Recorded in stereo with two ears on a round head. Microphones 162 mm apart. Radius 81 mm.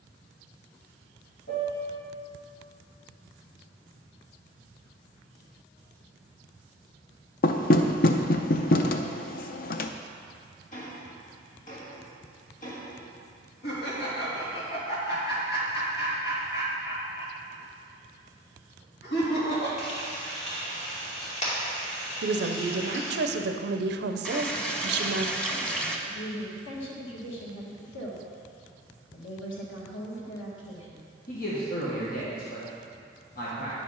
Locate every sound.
1.5 s a piano: 45° left (ahead or behind), 2.5 m
7.4 s knocking: 55° left (ahead or behind), 0.5 m
10.7 s ticking: 50° left (ahead or behind), 1.6 m
13.6 s laughter: 65° left (ahead or behind), 3 m
19.8 s frying: 40° left (ahead or behind), 2.5 m
22.2 s a woman speaking: 65° right (ahead or behind), 0.7 m
24.2 s a running tap: 5° left (ahead or behind), 0.8 m
26.1 s a woman speaking: 80° left, 1.8 m
31.3 s a man speaking: 55° left (ahead or behind), 1.4 m